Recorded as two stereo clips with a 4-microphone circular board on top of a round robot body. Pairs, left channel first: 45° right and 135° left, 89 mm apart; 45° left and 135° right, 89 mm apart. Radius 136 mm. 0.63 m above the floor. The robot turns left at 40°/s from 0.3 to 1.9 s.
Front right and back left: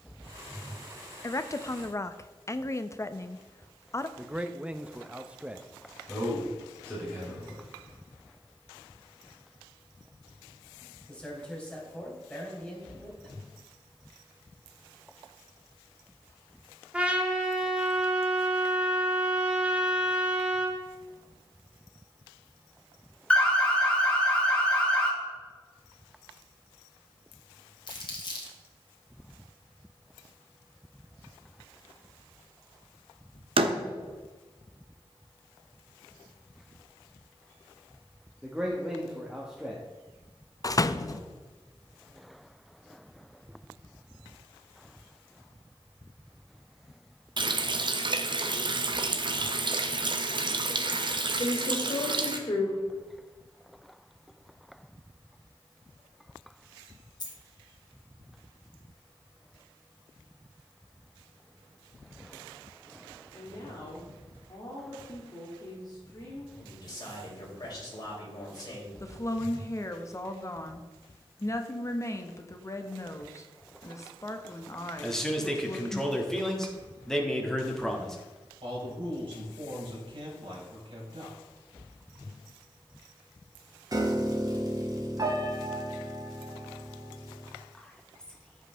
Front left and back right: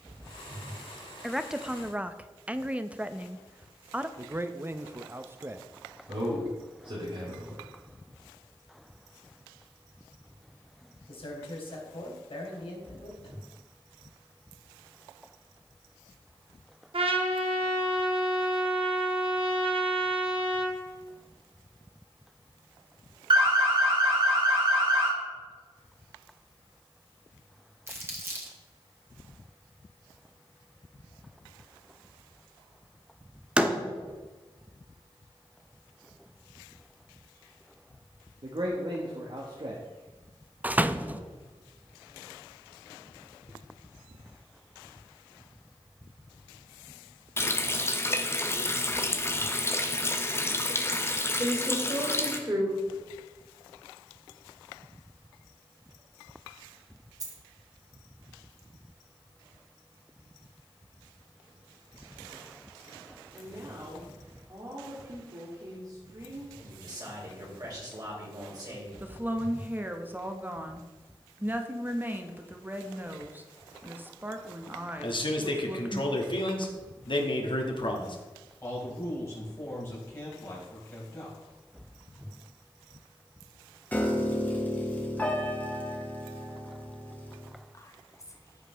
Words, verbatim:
Erect upon the rock, angry and threatening, Autumn... The great wings were outstretched. Oh, said the capital. The servitors set forth, bearing the infant with them. The great wings were outstretched. It is historically true. And now, all the people came streaming. You decided your precious lobby won't save you. The flowing hair was all gone. Nothing remained but the red nose and the sparkling eyes. As soon as they could control their feelings, they made her the promise. All the rules and forms of camp life were kept up.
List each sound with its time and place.
1.2 s a woman speaking: 45° right, 0.7 m; by 4.1 s 70° right, 0.7 m
4.2 s a man speaking: 160° right, 0.7 m
6.1 s a man speaking: 120° right, 5 m
11.1 s a man speaking: 35° left, 3 m
16.9 s a trumpet: 145° right, 1.3 m
23.3 s an alarm: 120° right, 2.5 m
27.9 s crumpling: 75° right, 2 m
33.6 s a door slam: 145° left, 0.9 m
38.4 s a man speaking: 140° right, 1.3 m
40.6 s a door slam: 70° right, 0.6 m
47.4 s a running tap: 105° left, 0.9 m
51.4 s a woman speaking: 80° right, 3 m
57.2 s a dropped coin: 85° right, 1.3 m
63.3 s a woman speaking: 90° right, 1.8 m
66.6 s a man speaking: 90° right, 3.5 m
69.0 s a woman speaking: 75° right, 1.2 m
75.0 s a man speaking: 40° left, 1.7 m
78.6 s a man speaking: 105° left, 4 m
83.9 s a piano: 110° left, 1.7 m
87.7 s whispering: 30° left, 1.1 m